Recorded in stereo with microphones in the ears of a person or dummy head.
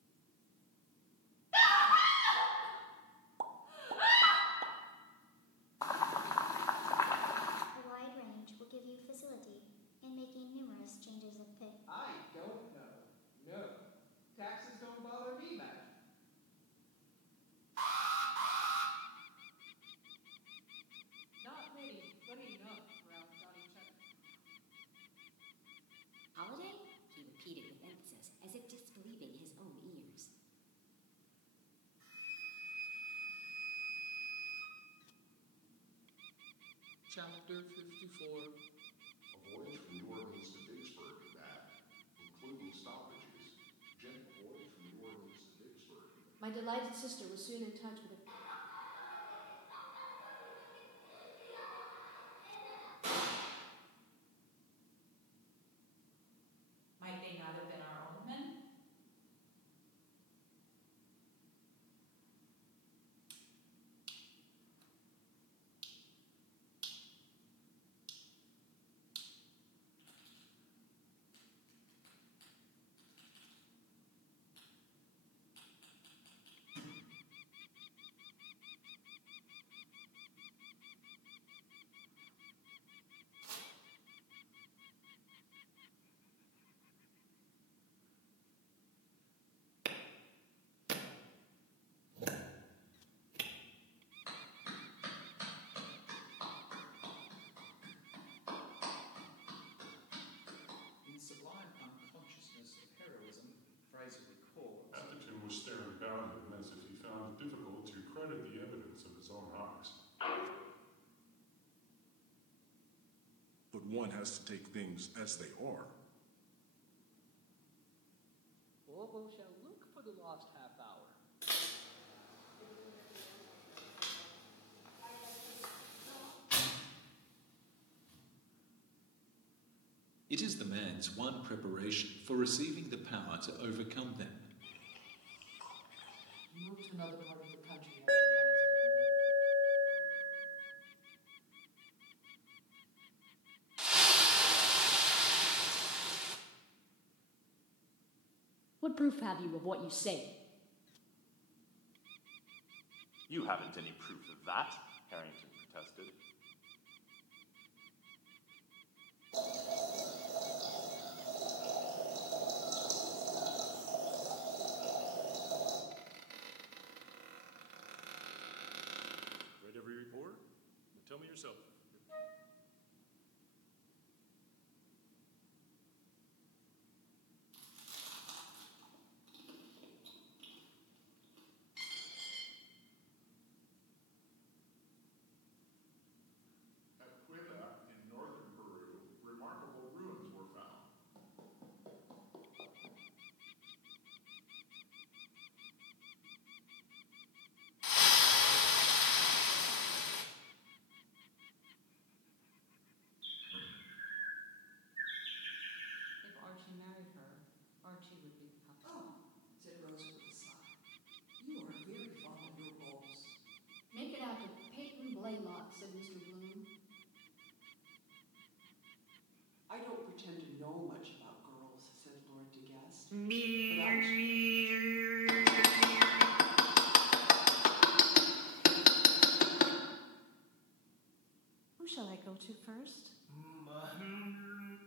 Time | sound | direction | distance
1.5 | a scream | 10° left (ahead or behind) | 2.5 m
3.4 | a pop | 35° right (ahead or behind) | 0.6 m
5.8 | boiling | 15° left (ahead or behind) | 0.8 m
7.8 | a woman speaking | 65° left (ahead or behind) | 0.7 m
11.9 | a woman speaking | 25° left (ahead or behind) | 1.4 m
17.8 | an alarm | 70° right (ahead or behind) | 2.5 m
21.4 | a woman speaking | 10° left (ahead or behind) | 2 m
26.4 | a woman speaking | 40° right (ahead or behind) | 0.7 m
32.0 | a flute | 65° right (ahead or behind) | 4 m
37.1 | a woman speaking | 70° right (ahead or behind) | 0.9 m
39.3 | a man speaking | 10° right (ahead or behind) | 3 m
44.2 | a man speaking | 35° right (ahead or behind) | 1.6 m
46.4 | a woman speaking | 20° right (ahead or behind) | 0.9 m
48.3 | laughter | 40° left (ahead or behind) | 4.5 m
53.0 | a gunshot | 40° right (ahead or behind) | 4 m
57.0 | a woman speaking | 50° right (ahead or behind) | 2.5 m
63.3 | a finger snap | 20° right (ahead or behind) | 1.5 m
70.0 | tapping | 25° left (ahead or behind) | 5 m
76.8 | a thud | 45° right (ahead or behind) | 3 m
83.4 | chopping | 80° right | 1.8 m
89.8 | a clap | 60° right (ahead or behind) | 1.1 m
94.3 | a clap | 10° right (ahead or behind) | 3.5 m
101.0 | a man speaking | 50° left (ahead or behind) | 2 m
104.9 | a man speaking | 40° right (ahead or behind) | 2.0 m
110.2 | a clunk | 30° left (ahead or behind) | 0.8 m
113.7 | a man speaking | 55° right (ahead or behind) | 0.6 m
118.9 | a man speaking | 20° right (ahead or behind) | 0.8 m
121.4 | dishes clattering | 15° left (ahead or behind) | 1.8 m
126.5 | tearing paper | 10° left (ahead or behind) | 1.8 m
130.3 | a man speaking | 40° right (ahead or behind) | 0.7 m
134.6 | chewing | 35° left (ahead or behind) | 1.1 m
136.5 | a woman speaking | 85° right | 1.9 m
138.1 | an alarm | 75° right (ahead or behind) | 1.9 m
143.8 | a splash | 5° right (ahead or behind) | 0.6 m
148.8 | a woman speaking | centre (ahead or behind) | 0.5 m
153.3 | a man speaking | 15° left (ahead or behind) | 0.7 m
159.3 | boiling | 80° right | 2 m
165.9 | a squeak | 50° right (ahead or behind) | 0.7 m
169.5 | a man speaking | 65° right (ahead or behind) | 0.7 m
172.1 | a flute | 10° left (ahead or behind) | 1.2 m
177.5 | chewing | 40° right (ahead or behind) | 1.9 m
181.8 | a dropped coin | centre (ahead or behind) | 3.5 m
187.0 | a man speaking | 35° right (ahead or behind) | 3 m
191.2 | footsteps | 20° right (ahead or behind) | 2 m
197.8 | a splash | 60° left (ahead or behind) | 0.9 m
203.2 | a bird | 35° right (ahead or behind) | 3.5 m
206.2 | a woman speaking | 20° right (ahead or behind) | 1.7 m
208.8 | a woman speaking | 50° right (ahead or behind) | 3.5 m
213.9 | a woman speaking | 10° left (ahead or behind) | 3 m
219.7 | a woman speaking | 35° right (ahead or behind) | 1.9 m
223.1 | singing | 80° right | 0.8 m
225.3 | hammering | 45° left (ahead or behind) | 0.6 m
231.8 | a woman speaking | 5° right (ahead or behind) | 0.6 m
233.3 | singing | 10° right (ahead or behind) | 1.4 m